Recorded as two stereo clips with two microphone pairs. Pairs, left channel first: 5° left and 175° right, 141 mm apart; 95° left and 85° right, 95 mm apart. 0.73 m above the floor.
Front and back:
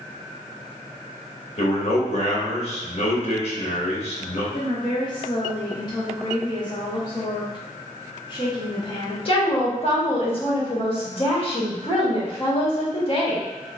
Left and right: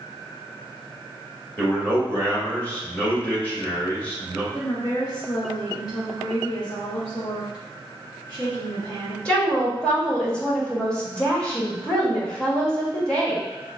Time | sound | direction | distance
1.6 | a man speaking | 20° left | 1.3 m
4.5 | a woman speaking | 60° left | 1.0 m
9.2 | a woman speaking | 15° left | 1.2 m